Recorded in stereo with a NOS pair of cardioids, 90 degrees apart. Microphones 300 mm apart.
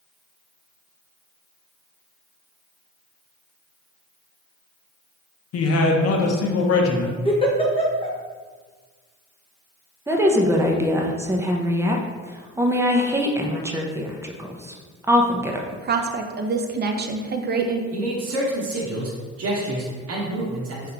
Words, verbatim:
He had not a single regiment. That is a good idea, said Henriette. Only I hate amateur theatricals. I'll think it over. The prospect of this connection had great... You need certain sigils, gestures, and movements at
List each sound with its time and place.
5.5 s a man speaking: 55° left, 0.8 m
7.2 s a giggle: 20° left, 0.9 m
10.1 s a woman speaking: 10° right, 0.6 m
15.7 s a woman speaking: 35° right, 0.5 m
17.9 s a man speaking: 55° right, 1.0 m